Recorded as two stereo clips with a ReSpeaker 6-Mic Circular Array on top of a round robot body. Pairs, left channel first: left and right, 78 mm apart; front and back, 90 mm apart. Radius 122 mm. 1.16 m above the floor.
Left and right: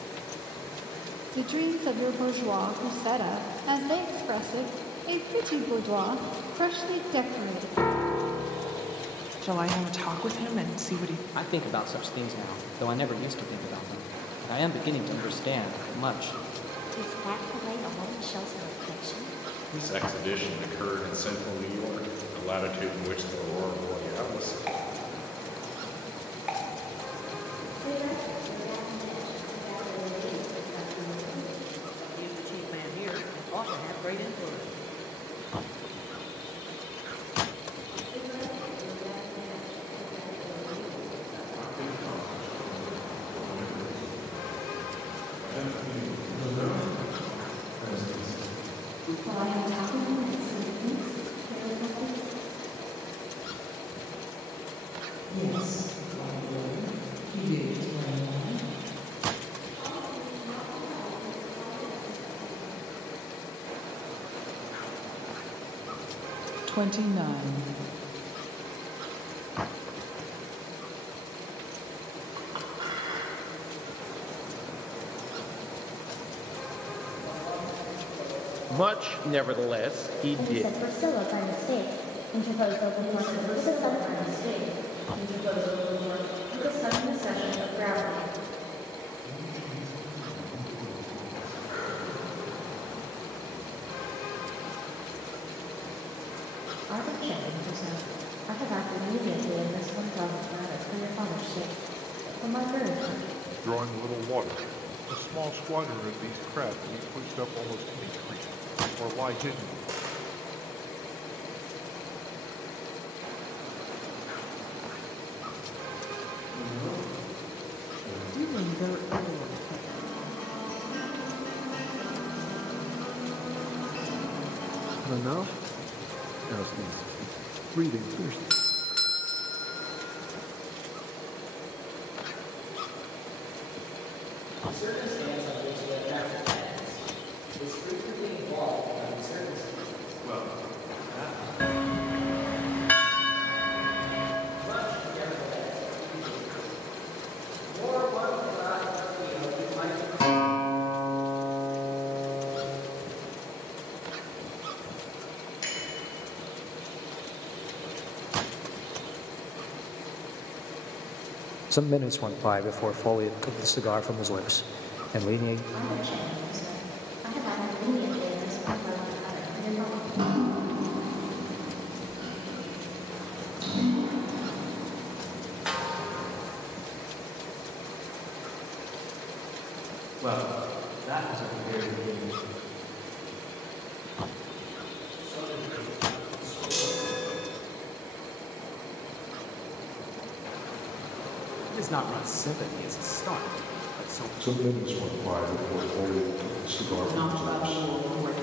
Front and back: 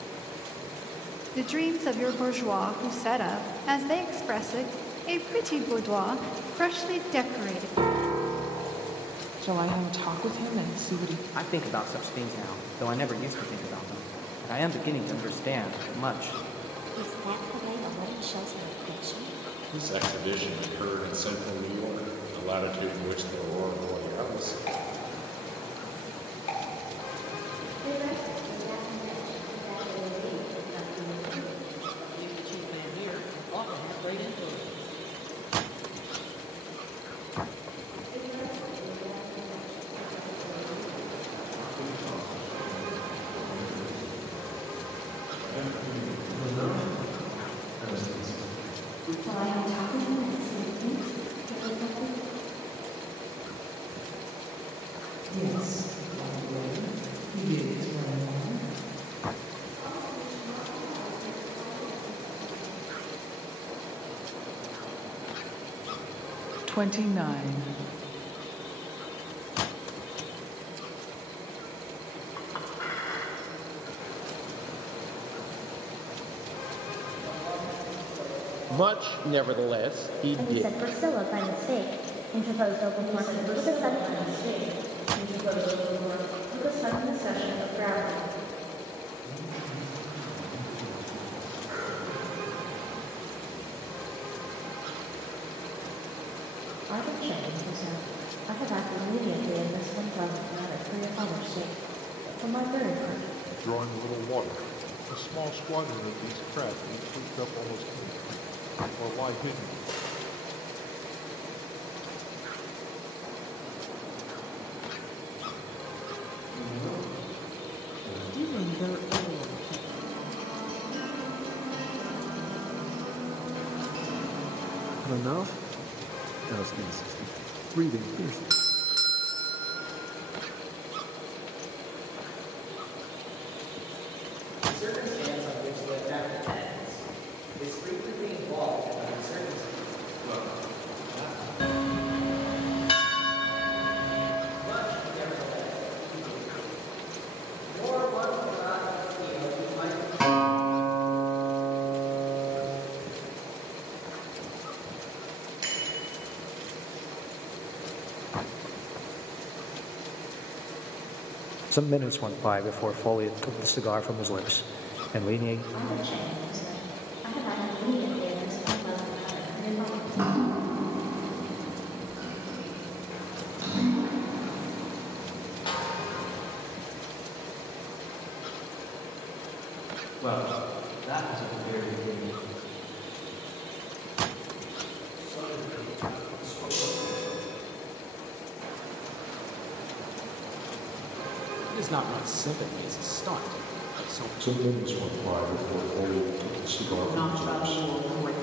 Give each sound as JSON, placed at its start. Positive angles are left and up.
{"t": 1.4, "sound": "a woman speaking", "azimuth_deg": -95, "distance_m": 0.8}
{"t": 7.8, "sound": "a piano", "azimuth_deg": 150, "distance_m": 1.1}
{"t": 9.4, "sound": "a woman speaking", "azimuth_deg": -170, "distance_m": 0.8}
{"t": 11.3, "sound": "a man speaking", "azimuth_deg": 65, "distance_m": 0.7}
{"t": 16.9, "sound": "a woman speaking", "azimuth_deg": 170, "distance_m": 1.0}
{"t": 19.7, "sound": "a man speaking", "azimuth_deg": 165, "distance_m": 1.4}
{"t": 24.7, "sound": "a pop", "azimuth_deg": -10, "distance_m": 1.0}
{"t": 27.8, "sound": "a woman speaking", "azimuth_deg": 125, "distance_m": 3.5}
{"t": 32.1, "sound": "a man speaking", "azimuth_deg": 30, "distance_m": 1.2}
{"t": 38.1, "sound": "a woman speaking", "azimuth_deg": -170, "distance_m": 5.0}
{"t": 41.6, "sound": "a man speaking", "azimuth_deg": -175, "distance_m": 2.5}
{"t": 46.4, "sound": "a man speaking", "azimuth_deg": 85, "distance_m": 4.0}
{"t": 49.2, "sound": "a woman speaking", "azimuth_deg": -55, "distance_m": 2.5}
{"t": 55.3, "sound": "a woman speaking", "azimuth_deg": 130, "distance_m": 2.0}
{"t": 59.8, "sound": "a woman speaking", "azimuth_deg": 140, "distance_m": 5.0}
{"t": 66.7, "sound": "a woman speaking", "azimuth_deg": -105, "distance_m": 0.6}
{"t": 72.4, "sound": "a clink", "azimuth_deg": -65, "distance_m": 0.8}
{"t": 77.2, "sound": "a man speaking", "azimuth_deg": 100, "distance_m": 3.5}
{"t": 78.7, "sound": "a man speaking", "azimuth_deg": -165, "distance_m": 0.5}
{"t": 80.4, "sound": "a woman speaking", "azimuth_deg": 110, "distance_m": 0.8}
{"t": 83.0, "sound": "a woman speaking", "azimuth_deg": -140, "distance_m": 2.0}
{"t": 89.2, "sound": "a man speaking", "azimuth_deg": -40, "distance_m": 5.0}
{"t": 91.7, "sound": "throat clearing", "azimuth_deg": 120, "distance_m": 3.5}
{"t": 96.9, "sound": "a woman speaking", "azimuth_deg": -145, "distance_m": 1.2}
{"t": 103.6, "sound": "a man speaking", "azimuth_deg": -30, "distance_m": 0.7}
{"t": 109.9, "sound": "a dropped coin", "azimuth_deg": -45, "distance_m": 1.1}
{"t": 116.5, "sound": "a man speaking", "azimuth_deg": 25, "distance_m": 2.0}
{"t": 118.3, "sound": "a woman speaking", "azimuth_deg": 50, "distance_m": 0.7}
{"t": 119.9, "sound": "a guitar", "azimuth_deg": 155, "distance_m": 3.5}
{"t": 125.0, "sound": "a man speaking", "azimuth_deg": -140, "distance_m": 0.5}
{"t": 128.5, "sound": "a doorbell", "azimuth_deg": 165, "distance_m": 1.3}
{"t": 134.7, "sound": "a man speaking", "azimuth_deg": 110, "distance_m": 4.0}
{"t": 140.2, "sound": "a man speaking", "azimuth_deg": -165, "distance_m": 2.0}
{"t": 141.6, "sound": "a bell", "azimuth_deg": 20, "distance_m": 1.0}
{"t": 144.6, "sound": "a man speaking", "azimuth_deg": 30, "distance_m": 4.5}
{"t": 150.2, "sound": "a guitar", "azimuth_deg": 95, "distance_m": 5.5}
{"t": 155.6, "sound": "a bicycle bell", "azimuth_deg": 135, "distance_m": 3.0}
{"t": 161.7, "sound": "a man speaking", "azimuth_deg": 55, "distance_m": 0.5}
{"t": 165.7, "sound": "a woman speaking", "azimuth_deg": -45, "distance_m": 3.0}
{"t": 170.1, "sound": "dripping", "azimuth_deg": -115, "distance_m": 0.7}
{"t": 175.7, "sound": "a snare drum", "azimuth_deg": -10, "distance_m": 1.2}
{"t": 180.2, "sound": "a man speaking", "azimuth_deg": -40, "distance_m": 2.5}
{"t": 185.2, "sound": "a man speaking", "azimuth_deg": 40, "distance_m": 4.0}
{"t": 186.7, "sound": "a chime", "azimuth_deg": 0, "distance_m": 2.0}
{"t": 191.7, "sound": "a man speaking", "azimuth_deg": 145, "distance_m": 1.0}
{"t": 194.4, "sound": "a man speaking", "azimuth_deg": -165, "distance_m": 1.3}
{"t": 196.9, "sound": "a woman speaking", "azimuth_deg": -60, "distance_m": 2.5}